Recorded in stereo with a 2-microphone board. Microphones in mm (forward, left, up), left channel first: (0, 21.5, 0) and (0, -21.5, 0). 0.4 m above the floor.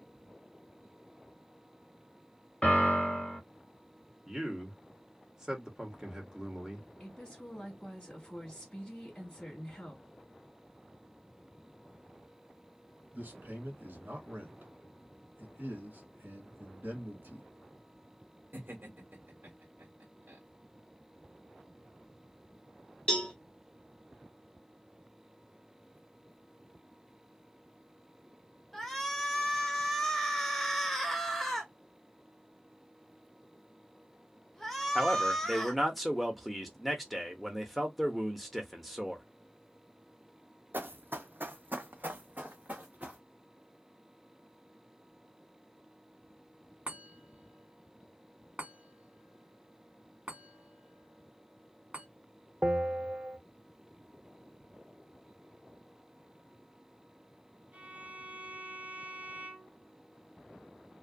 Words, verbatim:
You, said the Pumpkinhead gloomily. Apis will likewise afford speedy and certain help. This payment is not rent. It is an indemnity. However, they were not so well pleased next day when they felt their wounds stiff and sore.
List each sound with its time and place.
2.6 s a piano: 20° left (ahead or behind), 0.9 m
4.3 s a man speaking: 10° right (ahead or behind), 1.1 m
7.0 s a woman speaking: 25° left (ahead or behind), 1.4 m
13.1 s a man speaking: 50° right (ahead or behind), 1.6 m
18.5 s laughter: 50° right (ahead or behind), 1.6 m
23.1 s a cowbell: 20° left (ahead or behind), 1.0 m
28.7 s a shout: 5° left (ahead or behind), 1.0 m
35.0 s a man speaking: centre (ahead or behind), 0.8 m
40.7 s running footsteps: 60° right (ahead or behind), 0.7 m; by 43.2 s 35° right (ahead or behind), 1.6 m
46.9 s a chime: 30° right (ahead or behind), 1.6 m
52.6 s a bell: 20° right (ahead or behind), 0.6 m
57.7 s a violin: 35° right (ahead or behind), 0.7 m